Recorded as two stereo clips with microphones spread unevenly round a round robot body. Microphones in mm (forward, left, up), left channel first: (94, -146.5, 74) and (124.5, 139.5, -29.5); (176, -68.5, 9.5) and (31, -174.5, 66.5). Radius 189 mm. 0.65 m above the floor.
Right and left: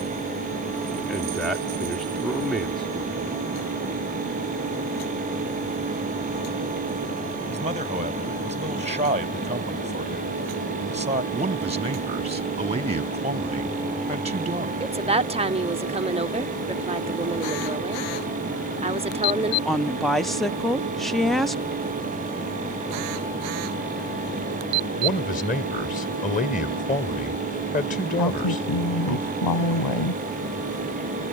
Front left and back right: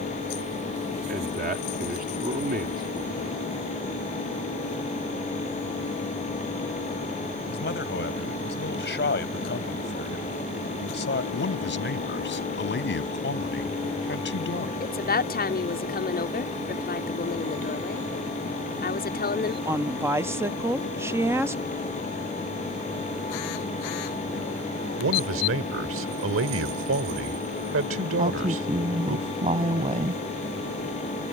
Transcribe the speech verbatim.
And that is romance. His mother, however, was a little shy of the company for him. Thought one of his neighbors, a lady of quality, had two daughters. It's about time you was a-coming over, replied the woman in the doorway. I was a-telling them... On bicycle, she asked. One of his neighbors, a lady of quality, had two daughters. How could you fly away?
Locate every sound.
1.1 s a man speaking: 160° left
7.5 s a man speaking: 20° left
11.3 s a man speaking: 15° left
14.8 s a woman speaking: 25° left
19.6 s a woman speaking: 115° left
25.0 s a man speaking: 170° right
28.2 s a woman speaking: 90° right